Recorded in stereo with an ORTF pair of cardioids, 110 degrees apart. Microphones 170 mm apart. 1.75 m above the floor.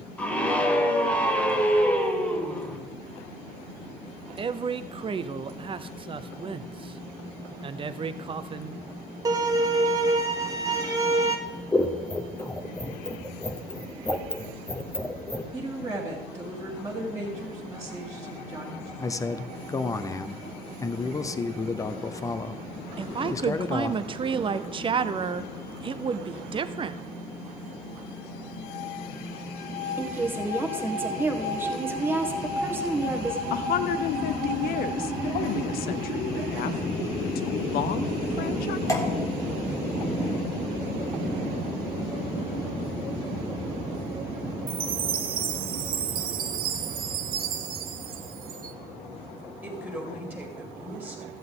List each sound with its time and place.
0.2 s a scream: 10° left, 2 m
4.4 s a man speaking: 30° right, 0.7 m
9.2 s a violin: 20° right, 1.3 m
11.5 s scissors: 10° left, 0.9 m
15.5 s a woman speaking: 15° right, 2 m
19.0 s a man speaking: 20° left, 0.7 m
23.0 s a woman speaking: 30° right, 0.6 m
30.0 s a woman speaking: 15° right, 1.4 m
33.5 s a woman speaking: 60° left, 0.7 m
38.9 s dripping: 20° left, 1.8 m
44.7 s a chime: 60° right, 0.9 m
49.6 s a woman speaking: 10° right, 2.5 m